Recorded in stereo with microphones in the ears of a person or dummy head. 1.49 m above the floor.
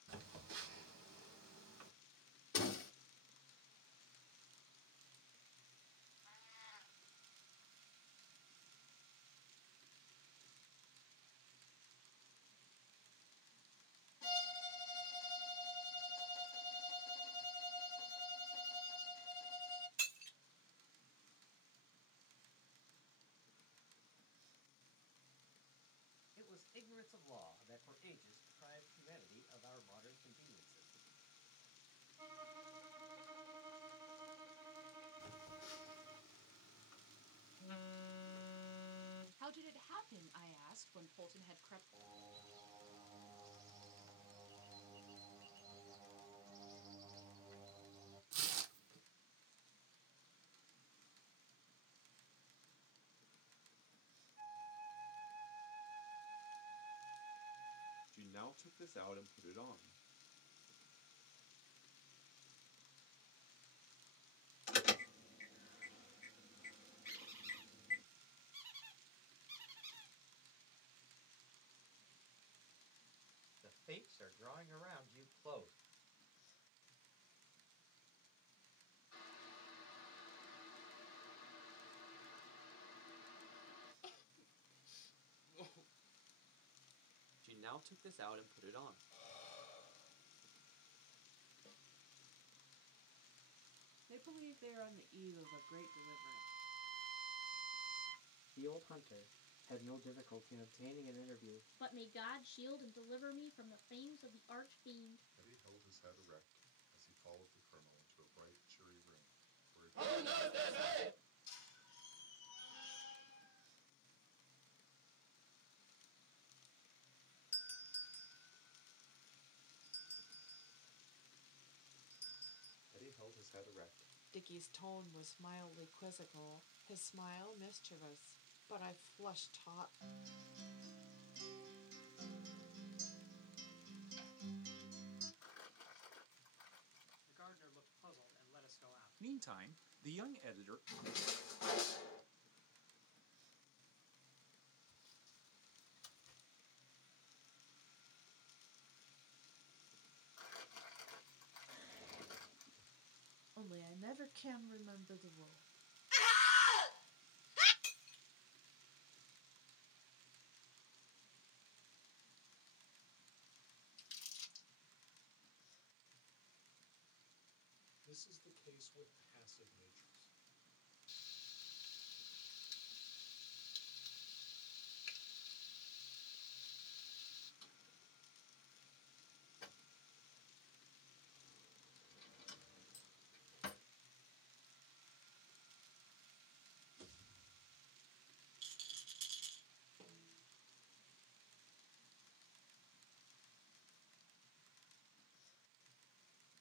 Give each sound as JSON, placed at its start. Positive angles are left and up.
{"t": 0.1, "sound": "a phone buzzing", "side_deg": -80, "distance_m": 1.2}
{"t": 2.5, "sound": "a door slam", "side_deg": 65, "distance_m": 1.6}
{"t": 6.2, "sound": "a cat meowing", "side_deg": 60, "distance_m": 2.0}
{"t": 14.2, "sound": "a violin", "side_deg": 70, "distance_m": 1.9}
{"t": 20.0, "sound": "breaking glass", "side_deg": -40, "distance_m": 1.5}
{"t": 26.4, "sound": "a man speaking", "side_deg": 15, "distance_m": 1.1}
{"t": 32.2, "sound": "a violin", "side_deg": -15, "distance_m": 1.2}
{"t": 35.2, "sound": "a phone buzzing", "side_deg": 80, "distance_m": 1.7}
{"t": 39.4, "sound": "a woman speaking", "side_deg": -70, "distance_m": 0.7}
{"t": 41.9, "sound": "a bird", "side_deg": -20, "distance_m": 0.5}
{"t": 48.3, "sound": "tearing paper", "side_deg": -75, "distance_m": 0.7}
{"t": 54.4, "sound": "a flute", "side_deg": -45, "distance_m": 0.9}
{"t": 58.1, "sound": "a man speaking", "side_deg": 50, "distance_m": 0.7}
{"t": 64.7, "sound": "an alarm", "side_deg": 35, "distance_m": 0.8}
{"t": 67.0, "sound": "a squeak", "side_deg": -10, "distance_m": 1.2}
{"t": 73.6, "sound": "a man speaking", "side_deg": -10, "distance_m": 1.0}
{"t": 79.1, "sound": "boiling", "side_deg": 75, "distance_m": 1.3}
{"t": 84.0, "sound": "crying", "side_deg": 45, "distance_m": 0.6}
{"t": 87.4, "sound": "a man speaking", "side_deg": -70, "distance_m": 0.6}
{"t": 89.1, "sound": "breathing", "side_deg": 40, "distance_m": 0.7}
{"t": 91.7, "sound": "a snare drum", "side_deg": 50, "distance_m": 1.7}
{"t": 94.1, "sound": "a woman speaking", "side_deg": -75, "distance_m": 0.7}
{"t": 95.4, "sound": "a trumpet", "side_deg": -50, "distance_m": 0.9}
{"t": 98.6, "sound": "a man speaking", "side_deg": 60, "distance_m": 0.7}
{"t": 101.8, "sound": "a woman speaking", "side_deg": 50, "distance_m": 0.6}
{"t": 105.4, "sound": "a man speaking", "side_deg": -80, "distance_m": 1.3}
{"t": 110.0, "sound": "a shout", "side_deg": -65, "distance_m": 0.8}
{"t": 111.5, "sound": "a squeak", "side_deg": 65, "distance_m": 1.9}
{"t": 117.5, "sound": "a doorbell", "side_deg": 10, "distance_m": 0.7}
{"t": 122.9, "sound": "a man speaking", "side_deg": 35, "distance_m": 0.9}
{"t": 124.3, "sound": "a woman speaking", "side_deg": 40, "distance_m": 0.6}
{"t": 130.0, "sound": "a guitar", "side_deg": -65, "distance_m": 1.4}
{"t": 135.4, "sound": "crumpling", "side_deg": 65, "distance_m": 1.4}
{"t": 137.3, "sound": "a man speaking", "side_deg": 75, "distance_m": 1.4}
{"t": 139.2, "sound": "a man speaking", "side_deg": -70, "distance_m": 0.5}
{"t": 140.9, "sound": "a splash", "side_deg": 70, "distance_m": 1.1}
{"t": 144.9, "sound": "sawing", "side_deg": 60, "distance_m": 1.6}
{"t": 150.4, "sound": "crumpling", "side_deg": 80, "distance_m": 1.1}
{"t": 151.7, "sound": "whispering", "side_deg": -10, "distance_m": 0.6}
{"t": 153.6, "sound": "a woman speaking", "side_deg": -50, "distance_m": 0.7}
{"t": 156.1, "sound": "a scream", "side_deg": 40, "distance_m": 0.6}
{"t": 157.8, "sound": "breaking glass", "side_deg": 50, "distance_m": 1.5}
{"t": 164.0, "sound": "crumpling", "side_deg": 60, "distance_m": 1.3}
{"t": 168.1, "sound": "a man speaking", "side_deg": 75, "distance_m": 1.6}
{"t": 171.1, "sound": "frying", "side_deg": 75, "distance_m": 0.9}
{"t": 177.6, "sound": "a drawer", "side_deg": 55, "distance_m": 1.4}
{"t": 182.9, "sound": "tapping", "side_deg": 55, "distance_m": 1.2}
{"t": 187.0, "sound": "a pop", "side_deg": -50, "distance_m": 1.5}
{"t": 188.6, "sound": "a rattle", "side_deg": -70, "distance_m": 0.7}
{"t": 190.0, "sound": "a snare drum", "side_deg": -30, "distance_m": 1.2}